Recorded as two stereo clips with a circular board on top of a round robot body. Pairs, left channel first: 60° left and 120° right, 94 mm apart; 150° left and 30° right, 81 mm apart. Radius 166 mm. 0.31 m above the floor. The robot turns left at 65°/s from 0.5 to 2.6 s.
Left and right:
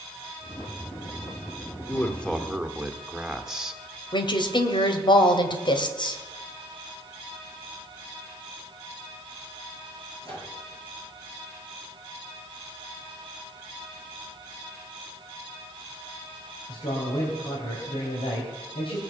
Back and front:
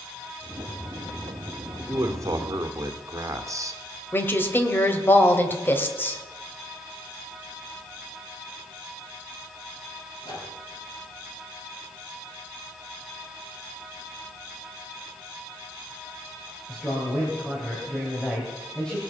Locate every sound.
1.9 s a man speaking: 10° left, 1.7 m; by 3.8 s 40° right, 1.7 m
4.1 s a woman speaking: 90° left, 2 m
10.2 s a microwave: 110° left, 8 m
16.7 s a man speaking: 70° left, 3.5 m